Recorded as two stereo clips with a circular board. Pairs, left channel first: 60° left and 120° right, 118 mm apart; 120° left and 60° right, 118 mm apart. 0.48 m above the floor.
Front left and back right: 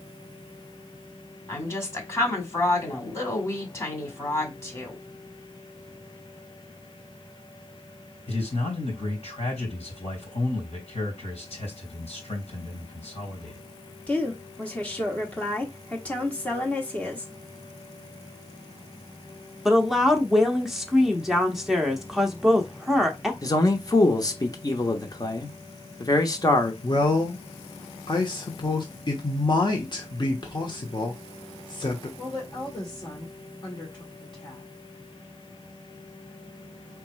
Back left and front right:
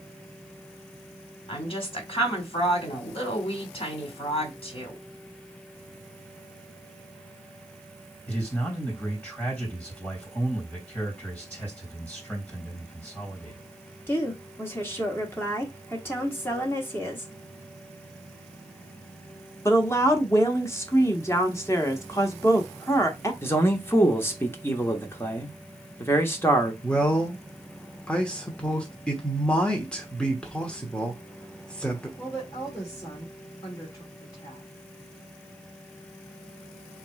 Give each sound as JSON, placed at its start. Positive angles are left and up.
{"t": 1.5, "sound": "a woman speaking", "azimuth_deg": 115, "distance_m": 1.9}
{"t": 8.3, "sound": "a man speaking", "azimuth_deg": 45, "distance_m": 3.0}
{"t": 14.1, "sound": "a woman speaking", "azimuth_deg": 115, "distance_m": 1.2}
{"t": 19.6, "sound": "a woman speaking", "azimuth_deg": 155, "distance_m": 0.9}
{"t": 23.4, "sound": "a man speaking", "azimuth_deg": 70, "distance_m": 1.0}
{"t": 26.8, "sound": "a man speaking", "azimuth_deg": 45, "distance_m": 1.1}
{"t": 32.2, "sound": "a woman speaking", "azimuth_deg": 85, "distance_m": 1.6}